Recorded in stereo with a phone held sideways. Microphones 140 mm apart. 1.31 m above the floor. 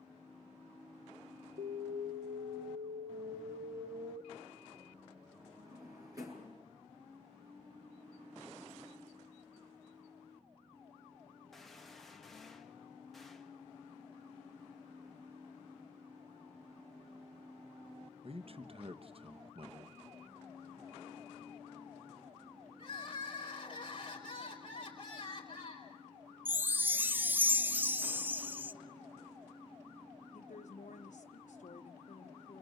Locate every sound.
1.6 s an alarm: 70° right (ahead or behind), 1.3 m
5.7 s a drawer: 30° right (ahead or behind), 7 m
11.5 s a gunshot: centre (ahead or behind), 1.5 m
18.2 s a man speaking: 45° right (ahead or behind), 0.9 m
22.8 s crying: 40° left (ahead or behind), 4 m
26.4 s a chime: 15° right (ahead or behind), 0.6 m
30.3 s a woman speaking: 80° left, 0.7 m